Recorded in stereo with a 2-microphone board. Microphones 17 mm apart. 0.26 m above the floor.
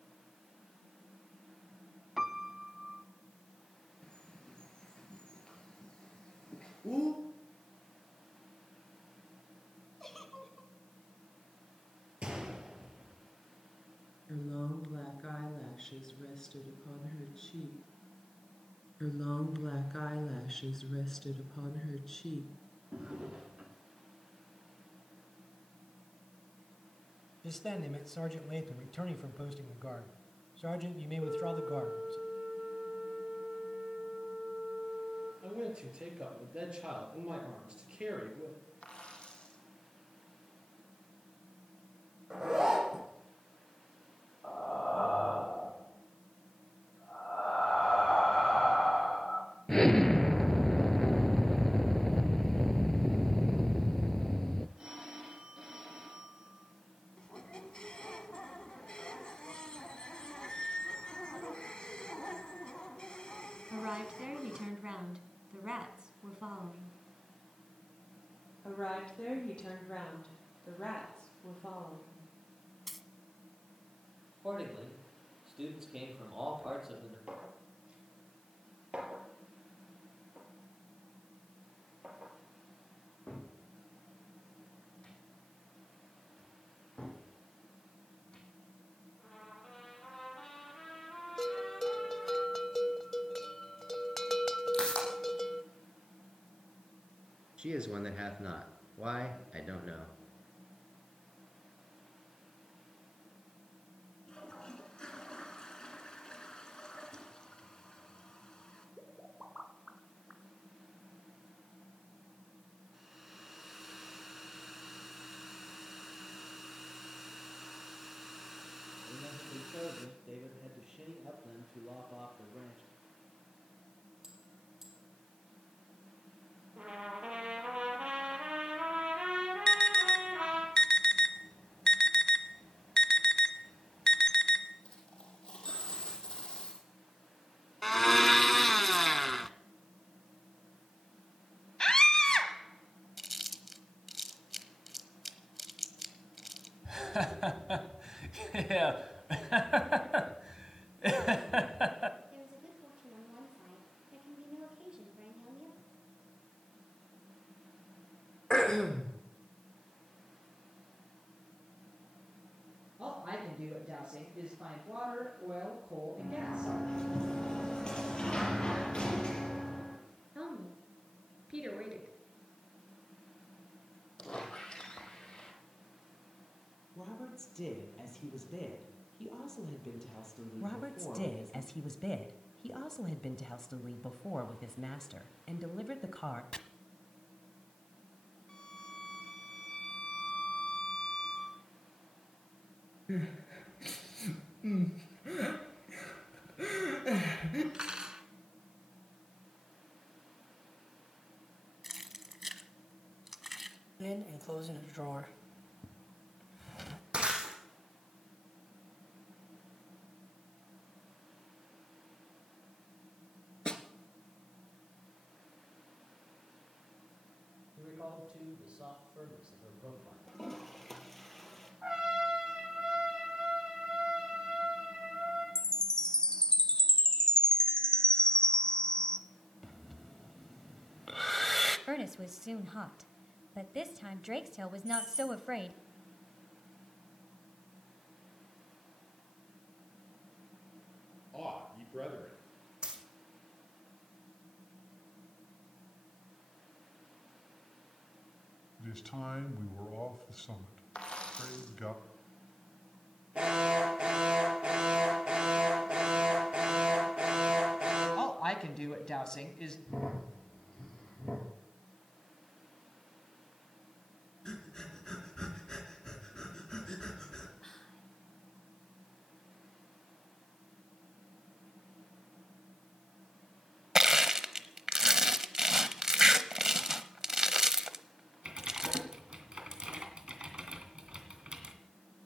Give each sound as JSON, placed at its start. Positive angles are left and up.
{"t": 2.2, "sound": "a piano", "side_deg": -5, "distance_m": 0.7}
{"t": 4.0, "sound": "a bird", "side_deg": 60, "distance_m": 5.0}
{"t": 10.0, "sound": "a giggle", "side_deg": 20, "distance_m": 1.8}
{"t": 12.2, "sound": "a gunshot", "side_deg": -60, "distance_m": 4.0}
{"t": 14.3, "sound": "a woman speaking", "side_deg": 30, "distance_m": 4.0}
{"t": 19.0, "sound": "a woman speaking", "side_deg": 20, "distance_m": 2.5}
{"t": 22.9, "sound": "a drawer", "side_deg": -65, "distance_m": 7.5}
{"t": 27.4, "sound": "a man speaking", "side_deg": 20, "distance_m": 1.6}
{"t": 31.2, "sound": "a flute", "side_deg": -15, "distance_m": 5.5}
{"t": 35.4, "sound": "a man speaking", "side_deg": -60, "distance_m": 6.0}
{"t": 38.8, "sound": "a dropped coin", "side_deg": 85, "distance_m": 4.0}
{"t": 42.3, "sound": "a zipper", "side_deg": -40, "distance_m": 7.5}
{"t": 44.4, "sound": "breathing", "side_deg": 60, "distance_m": 6.0}
{"t": 49.7, "sound": "an explosion", "side_deg": 25, "distance_m": 0.9}
{"t": 54.8, "sound": "a phone ringing", "side_deg": -45, "distance_m": 8.5}
{"t": 57.2, "sound": "a squeak", "side_deg": 55, "distance_m": 1.4}
{"t": 63.7, "sound": "a woman speaking", "side_deg": -50, "distance_m": 3.0}
{"t": 68.6, "sound": "a woman speaking", "side_deg": 70, "distance_m": 7.5}
{"t": 72.9, "sound": "a dropped coin", "side_deg": 5, "distance_m": 0.8}
{"t": 74.4, "sound": "a man speaking", "side_deg": -30, "distance_m": 7.5}
{"t": 77.3, "sound": "a clink", "side_deg": -75, "distance_m": 4.5}
{"t": 83.3, "sound": "a cupboard door", "side_deg": 65, "distance_m": 5.5}
{"t": 89.2, "sound": "a trumpet", "side_deg": 25, "distance_m": 8.5}
{"t": 91.4, "sound": "a bell", "side_deg": 20, "distance_m": 0.7}
{"t": 94.7, "sound": "a pop", "side_deg": 55, "distance_m": 6.0}
{"t": 97.6, "sound": "a man speaking", "side_deg": -55, "distance_m": 3.0}
{"t": 104.3, "sound": "a toilet flushing", "side_deg": 50, "distance_m": 2.5}
{"t": 109.0, "sound": "a pop", "side_deg": -5, "distance_m": 1.9}
{"t": 112.9, "sound": "a hair dryer", "side_deg": -15, "distance_m": 2.5}
{"t": 119.1, "sound": "a man speaking", "side_deg": -35, "distance_m": 5.5}
{"t": 124.2, "sound": "a bell", "side_deg": -25, "distance_m": 4.5}
{"t": 126.8, "sound": "a trumpet", "side_deg": -70, "distance_m": 4.5}
{"t": 129.7, "sound": "an alarm", "side_deg": 45, "distance_m": 1.0}
{"t": 134.8, "sound": "a dropped coin", "side_deg": 55, "distance_m": 3.5}
{"t": 137.8, "sound": "a blender", "side_deg": 15, "distance_m": 0.6}
{"t": 141.8, "sound": "a scream", "side_deg": 40, "distance_m": 1.5}
{"t": 143.2, "sound": "chewing", "side_deg": 0, "distance_m": 1.2}
{"t": 146.8, "sound": "laughter", "side_deg": -25, "distance_m": 1.6}
{"t": 152.2, "sound": "a woman speaking", "side_deg": -60, "distance_m": 6.5}
{"t": 158.5, "sound": "throat clearing", "side_deg": 45, "distance_m": 3.5}
{"t": 163.0, "sound": "a woman speaking", "side_deg": -70, "distance_m": 5.0}
{"t": 166.2, "sound": "a sliding door", "side_deg": 60, "distance_m": 6.0}
{"t": 170.3, "sound": "a woman speaking", "side_deg": -50, "distance_m": 5.0}
{"t": 174.2, "sound": "a squeak", "side_deg": 60, "distance_m": 4.0}
{"t": 176.9, "sound": "a woman speaking", "side_deg": 25, "distance_m": 5.5}
{"t": 180.6, "sound": "a woman speaking", "side_deg": 25, "distance_m": 1.0}
{"t": 186.5, "sound": "chopping", "side_deg": 50, "distance_m": 0.8}
{"t": 188.5, "sound": "a violin", "side_deg": 45, "distance_m": 3.0}
{"t": 193.1, "sound": "crying", "side_deg": 20, "distance_m": 3.0}
{"t": 197.7, "sound": "cutlery clinking", "side_deg": -50, "distance_m": 1.7}
{"t": 201.8, "sound": "keys jangling", "side_deg": -15, "distance_m": 1.1}
{"t": 204.0, "sound": "a drawer", "side_deg": -5, "distance_m": 0.7}
{"t": 207.1, "sound": "breaking glass", "side_deg": -85, "distance_m": 5.0}
{"t": 213.7, "sound": "a snare drum", "side_deg": 55, "distance_m": 1.5}
{"t": 217.8, "sound": "a man speaking", "side_deg": -80, "distance_m": 9.5}
{"t": 220.3, "sound": "a toilet flushing", "side_deg": 10, "distance_m": 3.0}
{"t": 221.8, "sound": "a trumpet", "side_deg": -50, "distance_m": 8.5}
{"t": 225.6, "sound": "a chime", "side_deg": 55, "distance_m": 0.7}
{"t": 229.6, "sound": "breathing", "side_deg": 10, "distance_m": 0.8}
{"t": 231.9, "sound": "a woman speaking", "side_deg": -20, "distance_m": 1.0}
{"t": 234.9, "sound": "keys jangling", "side_deg": -55, "distance_m": 5.0}
{"t": 241.3, "sound": "a man speaking", "side_deg": 20, "distance_m": 5.5}
{"t": 242.8, "sound": "a dropped coin", "side_deg": -75, "distance_m": 2.5}
{"t": 248.8, "sound": "a man speaking", "side_deg": 25, "distance_m": 1.5}
{"t": 250.9, "sound": "a dropped coin", "side_deg": 90, "distance_m": 2.5}
{"t": 253.3, "sound": "an alarm", "side_deg": -65, "distance_m": 8.5}
{"t": 258.2, "sound": "a woman speaking", "side_deg": 40, "distance_m": 1.9}
{"t": 259.9, "sound": "a crack", "side_deg": 45, "distance_m": 4.5}
{"t": 264.4, "sound": "breathing", "side_deg": 40, "distance_m": 3.5}
{"t": 267.6, "sound": "whispering", "side_deg": 25, "distance_m": 2.0}
{"t": 273.9, "sound": "crushing", "side_deg": -30, "distance_m": 0.9}
{"t": 278.4, "sound": "typing on a keyboard", "side_deg": -55, "distance_m": 2.5}